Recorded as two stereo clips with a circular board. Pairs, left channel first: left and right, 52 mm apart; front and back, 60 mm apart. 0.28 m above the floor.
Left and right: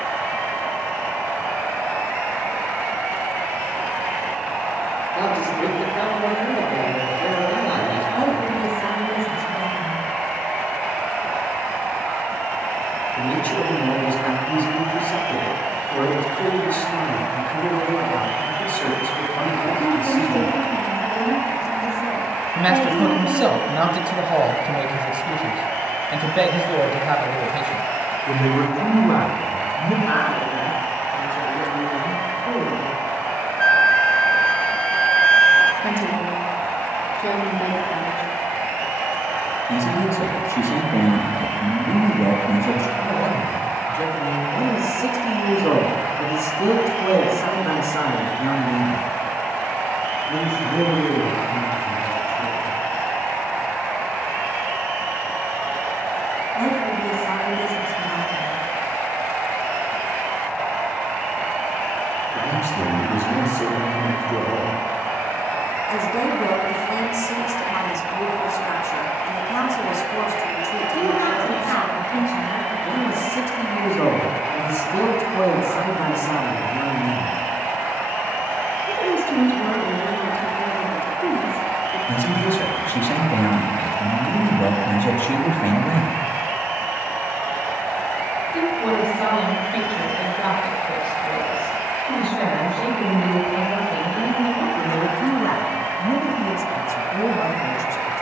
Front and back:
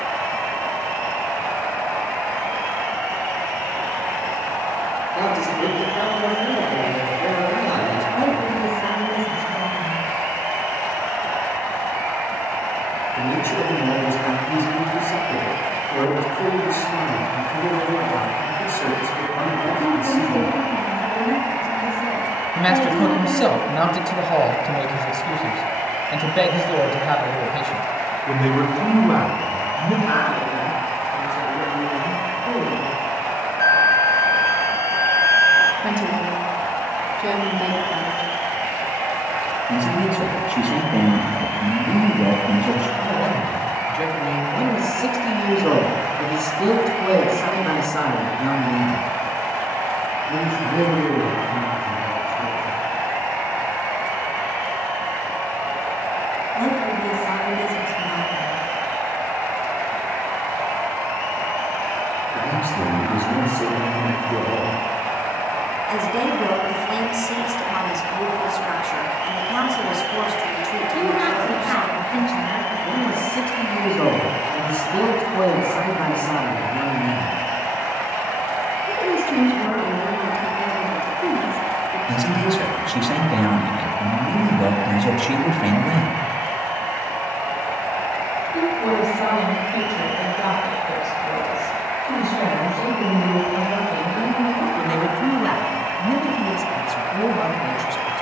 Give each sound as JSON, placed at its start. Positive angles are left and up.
{"t": 5.2, "sound": "a man speaking", "azimuth_deg": 35, "distance_m": 5.5}
{"t": 8.1, "sound": "a woman speaking", "azimuth_deg": 20, "distance_m": 4.5}
{"t": 13.2, "sound": "a man speaking", "azimuth_deg": 35, "distance_m": 2.5}
{"t": 19.6, "sound": "a woman speaking", "azimuth_deg": 55, "distance_m": 3.0}
{"t": 22.6, "sound": "a man speaking", "azimuth_deg": -60, "distance_m": 1.0}
{"t": 28.3, "sound": "a man speaking", "azimuth_deg": 100, "distance_m": 3.0}
{"t": 30.1, "sound": "a woman speaking", "azimuth_deg": 40, "distance_m": 4.0}
{"t": 33.6, "sound": "a flute", "azimuth_deg": 20, "distance_m": 0.9}
{"t": 35.8, "sound": "a woman speaking", "azimuth_deg": 125, "distance_m": 2.0}
{"t": 39.7, "sound": "a man speaking", "azimuth_deg": 115, "distance_m": 6.0}
{"t": 43.0, "sound": "a man speaking", "azimuth_deg": 70, "distance_m": 1.8}
{"t": 44.5, "sound": "a man speaking", "azimuth_deg": 85, "distance_m": 2.5}
{"t": 50.3, "sound": "a man speaking", "azimuth_deg": 55, "distance_m": 3.5}
{"t": 56.5, "sound": "a woman speaking", "azimuth_deg": 50, "distance_m": 2.0}
{"t": 62.3, "sound": "a man speaking", "azimuth_deg": 65, "distance_m": 5.0}
{"t": 65.9, "sound": "a woman speaking", "azimuth_deg": 100, "distance_m": 2.5}
{"t": 70.9, "sound": "a woman speaking", "azimuth_deg": 85, "distance_m": 5.0}
{"t": 72.8, "sound": "a man speaking", "azimuth_deg": 65, "distance_m": 3.0}
{"t": 78.9, "sound": "a woman speaking", "azimuth_deg": 130, "distance_m": 3.0}
{"t": 82.1, "sound": "a man speaking", "azimuth_deg": 105, "distance_m": 1.8}
{"t": 88.5, "sound": "a woman speaking", "azimuth_deg": 20, "distance_m": 3.5}
{"t": 92.0, "sound": "a woman speaking", "azimuth_deg": 25, "distance_m": 5.5}
{"t": 94.8, "sound": "a man speaking", "azimuth_deg": 90, "distance_m": 1.7}